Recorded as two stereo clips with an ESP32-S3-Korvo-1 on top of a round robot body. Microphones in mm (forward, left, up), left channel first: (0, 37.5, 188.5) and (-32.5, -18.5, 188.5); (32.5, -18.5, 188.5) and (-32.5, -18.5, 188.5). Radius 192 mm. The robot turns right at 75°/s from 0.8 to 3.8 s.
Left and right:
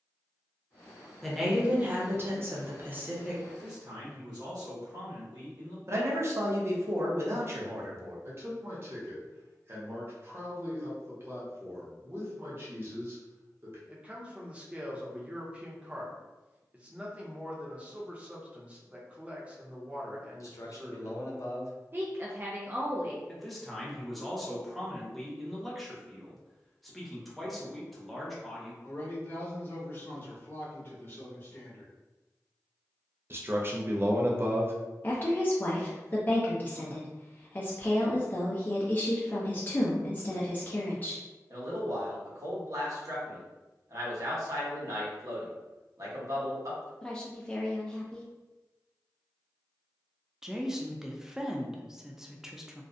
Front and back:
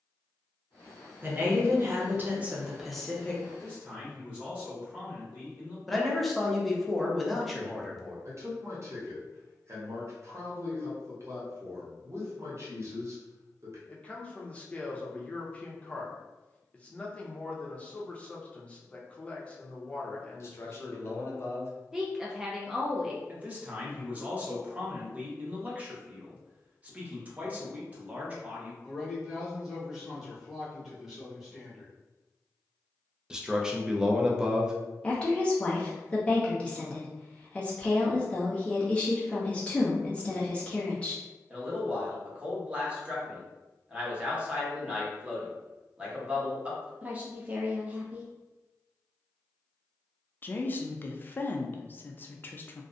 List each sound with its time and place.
1.2 s a woman speaking: 145° left, 0.9 m; by 3.4 s 55° right, 0.9 m
3.5 s a man speaking: 135° right, 1.0 m; by 5.8 s 110° right, 1.0 m
5.9 s a man speaking: 90° right, 0.8 m
8.2 s a man speaking: 160° right, 1.1 m
13.9 s a man speaking: 60° right, 0.8 m
20.4 s a man speaking: 35° left, 0.8 m
21.9 s a woman speaking: 100° right, 0.6 m
23.3 s a man speaking: 145° left, 1.1 m
28.8 s a man speaking: 95° left, 1.4 m
33.3 s a man speaking: 105° right, 0.6 m
35.0 s a woman speaking: 50° left, 0.7 m
41.5 s a man speaking: 110° right, 1.1 m
47.0 s a woman speaking: 130° left, 0.6 m
50.4 s a woman speaking: 40° right, 0.5 m